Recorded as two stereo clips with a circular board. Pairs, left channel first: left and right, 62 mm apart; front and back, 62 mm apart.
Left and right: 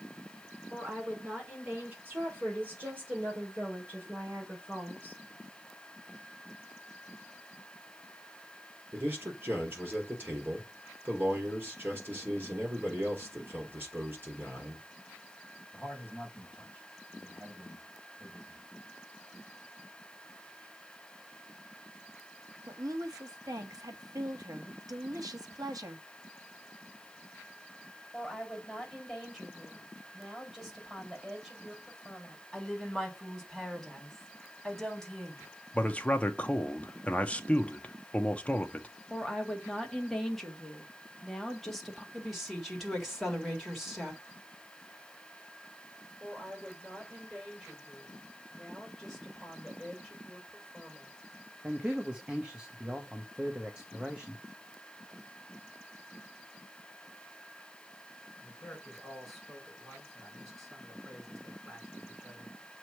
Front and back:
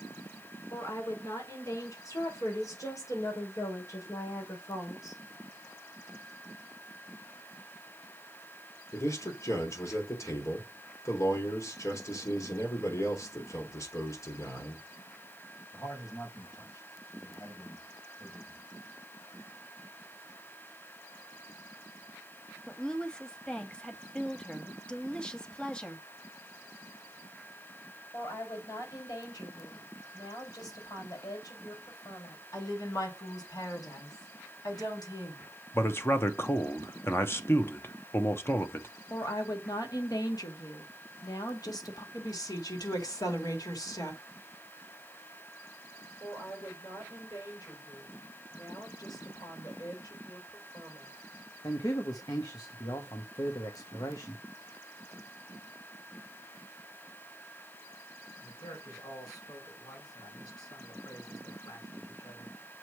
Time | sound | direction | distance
0.7 | a woman speaking | 30° right | 4.5 m
2.0 | a woman speaking | 30° right | 5 m
8.9 | a man speaking | 35° right | 4 m
15.7 | a man speaking | 30° right | 6 m
22.7 | a woman speaking | 75° right | 1.3 m
28.1 | a woman speaking | 5° right | 5 m
32.5 | a woman speaking | straight ahead | 4 m
35.7 | a man speaking | 30° left | 1.0 m
39.1 | a woman speaking | 5° left | 1.7 m
42.1 | a woman speaking | 5° right | 3 m
46.2 | a woman speaking | 5° right | 4 m
51.6 | a man speaking | 15° right | 1.2 m
58.4 | a man speaking | straight ahead | 5 m